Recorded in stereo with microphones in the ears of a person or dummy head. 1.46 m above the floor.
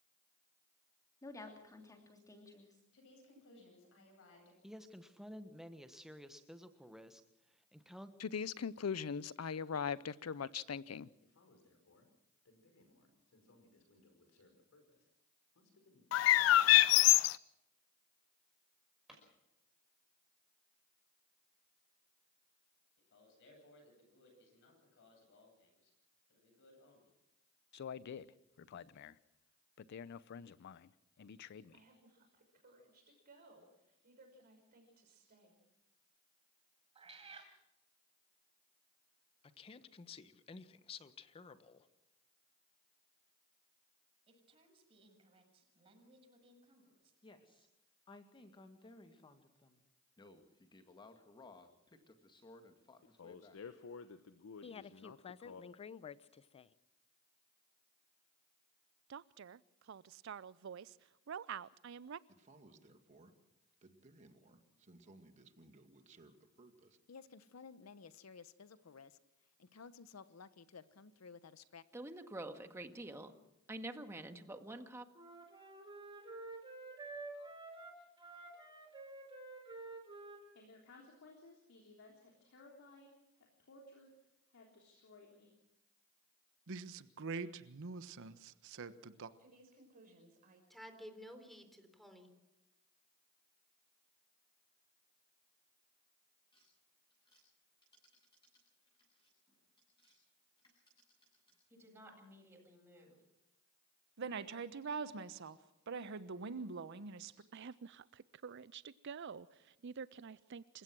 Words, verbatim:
He has confronted many a serious physical risk and count To these conclusions, I arrived after much thinking. So I did, replied the mayor. But they are no friends of mine and betrayed I me. have not the courage to go. Neither can I think to stay. I can't conceive anything so terrible. If terms be incorrect, language will be incongruous. Yes, I think I'm very fond of them. No, he gave a loud hurrah, picked up the sword, and fought his way Follows back. therefore that the good He had a is few not the pleasant, cause. lingering words to say. Doctor, called a startled voice, row out, I am right. It follows, therefore, that Barrymore, since only this window would serve a purpose, He has confronted many a serious physical risk and counts himself lucky to have come through without a scratch. Though in the grove a great deal, I never ran into but one cop. In their consequences, these events have terrified, have tortured, have destroyed me. This is a great nuisance, said the doctor. To these conclusions, I. Tad gave no heed to the pony. He did not immediately move. Then I tried to rouse myself, but I heard the wind blowing and a spr- I have not the courage to go. Neither can I think to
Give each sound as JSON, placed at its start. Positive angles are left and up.
{"t": 1.2, "sound": "a woman speaking", "side_deg": 15, "distance_m": 3.0}
{"t": 2.9, "sound": "a woman speaking", "side_deg": 80, "distance_m": 10.0}
{"t": 4.6, "sound": "a woman speaking", "side_deg": -5, "distance_m": 1.4}
{"t": 8.2, "sound": "a woman speaking", "side_deg": 80, "distance_m": 0.7}
{"t": 11.2, "sound": "a man speaking", "side_deg": 85, "distance_m": 5.5}
{"t": 16.1, "sound": "a bird", "side_deg": 75, "distance_m": 0.5}
{"t": 19.1, "sound": "a pop", "side_deg": -5, "distance_m": 5.5}
{"t": 23.0, "sound": "a man speaking", "side_deg": 70, "distance_m": 9.5}
{"t": 27.7, "sound": "a man speaking", "side_deg": 60, "distance_m": 0.7}
{"t": 31.7, "sound": "a woman speaking", "side_deg": -50, "distance_m": 6.5}
{"t": 37.0, "sound": "a cat meowing", "side_deg": -35, "distance_m": 3.0}
{"t": 39.4, "sound": "a woman speaking", "side_deg": 35, "distance_m": 1.3}
{"t": 44.3, "sound": "a woman speaking", "side_deg": -35, "distance_m": 7.0}
{"t": 47.2, "sound": "a woman speaking", "side_deg": 25, "distance_m": 2.0}
{"t": 50.2, "sound": "a man speaking", "side_deg": 25, "distance_m": 2.0}
{"t": 53.0, "sound": "a man speaking", "side_deg": 85, "distance_m": 1.0}
{"t": 54.6, "sound": "a woman speaking", "side_deg": 30, "distance_m": 0.6}
{"t": 59.1, "sound": "a woman speaking", "side_deg": -65, "distance_m": 0.6}
{"t": 62.3, "sound": "a man speaking", "side_deg": -40, "distance_m": 2.5}
{"t": 67.1, "sound": "a woman speaking", "side_deg": 85, "distance_m": 1.1}
{"t": 71.9, "sound": "a woman speaking", "side_deg": -15, "distance_m": 1.7}
{"t": 75.2, "sound": "a flute", "side_deg": -25, "distance_m": 3.5}
{"t": 80.5, "sound": "a woman speaking", "side_deg": 75, "distance_m": 3.5}
{"t": 86.7, "sound": "a man speaking", "side_deg": -75, "distance_m": 1.2}
{"t": 89.4, "sound": "a woman speaking", "side_deg": -45, "distance_m": 5.0}
{"t": 90.7, "sound": "a woman speaking", "side_deg": 0, "distance_m": 4.0}
{"t": 96.5, "sound": "tapping", "side_deg": 25, "distance_m": 9.5}
{"t": 101.7, "sound": "a woman speaking", "side_deg": -15, "distance_m": 9.0}
{"t": 104.2, "sound": "a woman speaking", "side_deg": -60, "distance_m": 1.1}
{"t": 107.5, "sound": "a woman speaking", "side_deg": -60, "distance_m": 0.5}